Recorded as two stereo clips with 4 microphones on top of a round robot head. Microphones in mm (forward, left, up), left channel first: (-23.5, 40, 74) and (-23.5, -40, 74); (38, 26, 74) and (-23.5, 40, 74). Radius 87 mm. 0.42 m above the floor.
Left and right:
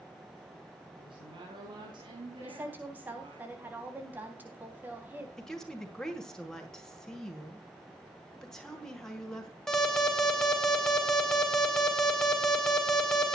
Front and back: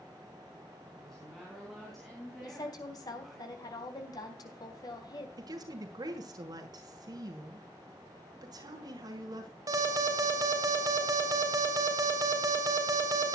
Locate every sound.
1.0 s a woman speaking: 100° right, 4.5 m
2.4 s a woman speaking: 20° right, 3.5 m
5.4 s a woman speaking: 175° left, 4 m
9.7 s an alarm: 170° left, 3.5 m